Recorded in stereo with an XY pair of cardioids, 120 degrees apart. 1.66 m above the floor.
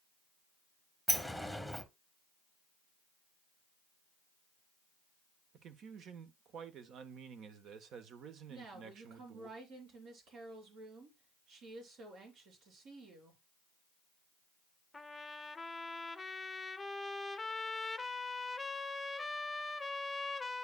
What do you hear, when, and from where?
1.1 s a sliding door: 5° right, 1.2 m
5.5 s a man speaking: 65° right, 1.1 m
8.5 s a woman speaking: 65° right, 3 m
14.9 s a trumpet: 15° left, 0.6 m